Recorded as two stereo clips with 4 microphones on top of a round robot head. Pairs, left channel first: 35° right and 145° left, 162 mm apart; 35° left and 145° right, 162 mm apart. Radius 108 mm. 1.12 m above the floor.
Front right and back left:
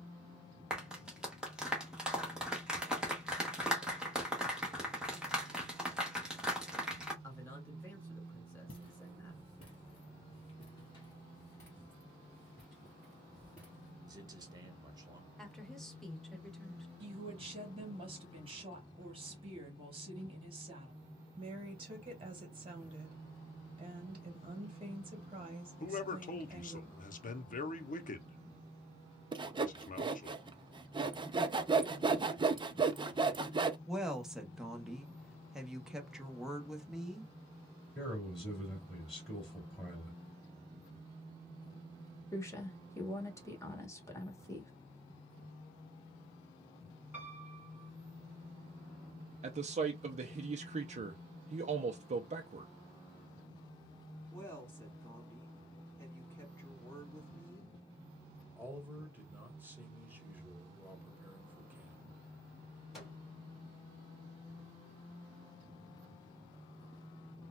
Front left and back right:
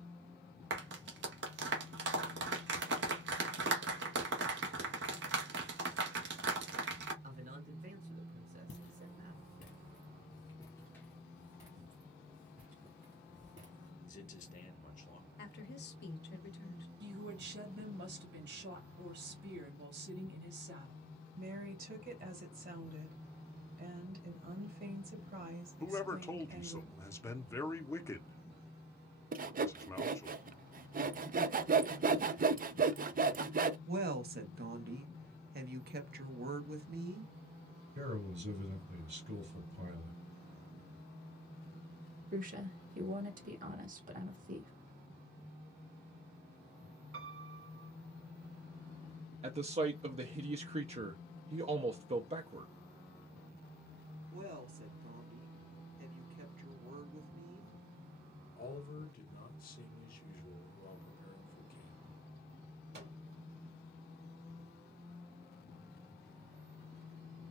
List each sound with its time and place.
0.7 s a clap: 130° right, 1.0 m
7.2 s a man speaking: 115° right, 2.5 m
8.7 s footsteps: 20° left, 1.8 m; by 13.9 s 135° right, 1.9 m
14.0 s a man speaking: 80° left, 1.2 m
15.4 s a woman speaking: 55° left, 1.2 m
17.0 s a woman speaking: 155° right, 1.8 m
21.4 s a woman speaking: 160° right, 1.7 m
25.8 s a man speaking: 35° right, 0.8 m
29.3 s sawing: 160° right, 0.5 m
33.9 s a woman speaking: 130° right, 0.9 m
38.0 s a man speaking: 125° right, 2.5 m
42.3 s a woman speaking: 110° right, 1.3 m
47.1 s a piano: 135° right, 2.5 m
49.4 s a man speaking: 175° left, 0.6 m
54.3 s a woman speaking: 110° right, 2 m
58.6 s a man speaking: 65° left, 1.4 m
62.9 s a microwave: 125° right, 2 m